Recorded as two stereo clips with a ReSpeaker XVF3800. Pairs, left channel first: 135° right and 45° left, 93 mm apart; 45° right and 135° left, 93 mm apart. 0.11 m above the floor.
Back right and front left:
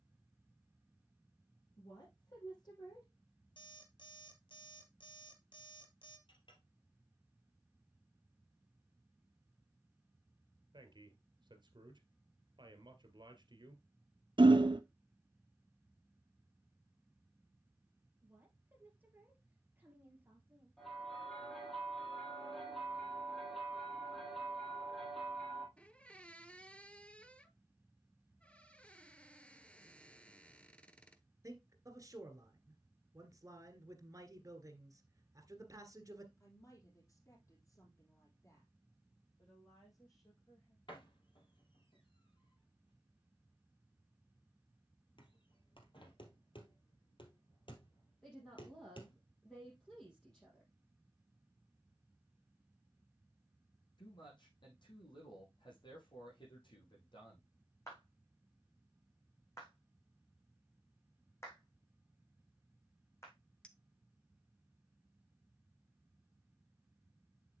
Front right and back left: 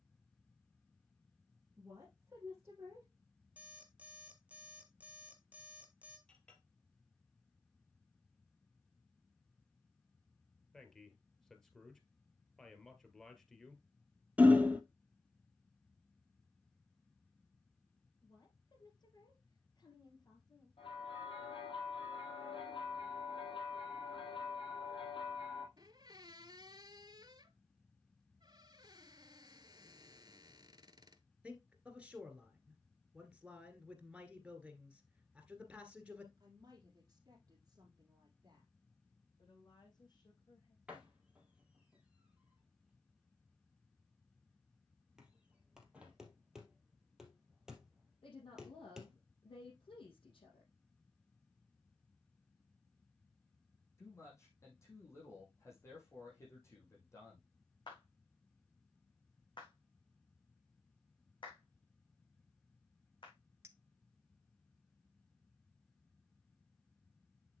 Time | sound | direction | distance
1.8 | a woman speaking | 160° right | 3 m
3.6 | an alarm clock | 155° right | 1.7 m
6.3 | a clink | 125° right | 2 m
10.7 | a man speaking | 35° left | 1.9 m
14.4 | hammering | 60° left | 0.8 m
18.2 | a woman speaking | 20° right | 3 m
20.8 | a bell | 50° right | 4.5 m
25.8 | a squeak | 150° left | 0.6 m
31.4 | a man speaking | 65° left | 1.7 m
36.4 | a woman speaking | 175° left | 3.5 m
39.4 | a woman speaking | 85° right | 5 m
40.9 | a door slam | 150° right | 2.5 m
45.2 | knocking | 140° right | 2.0 m
48.2 | a woman speaking | 55° right | 4 m
54.0 | a man speaking | 105° right | 5 m
57.9 | a clap | 75° right | 4.5 m
63.6 | a clink | 160° left | 0.8 m